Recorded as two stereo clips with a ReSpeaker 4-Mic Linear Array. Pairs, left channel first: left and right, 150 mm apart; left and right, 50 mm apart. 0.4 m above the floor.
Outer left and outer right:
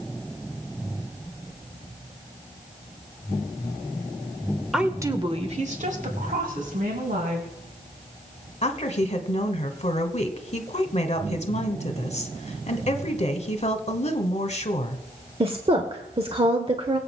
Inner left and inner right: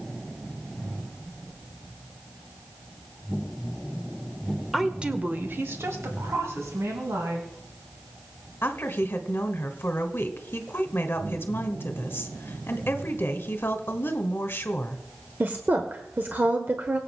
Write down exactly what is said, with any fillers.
I do believe he's just the crossest man alive. After he had known her for a week, he quite made up his mind to this, and every day he felt a little more sure. This book was called The Corrupt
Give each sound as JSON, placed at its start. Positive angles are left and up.
{"t": 4.7, "sound": "a woman speaking", "side_deg": 0, "distance_m": 1.2}
{"t": 8.6, "sound": "a woman speaking", "side_deg": 50, "distance_m": 1.4}
{"t": 15.4, "sound": "a woman speaking", "side_deg": -40, "distance_m": 1.0}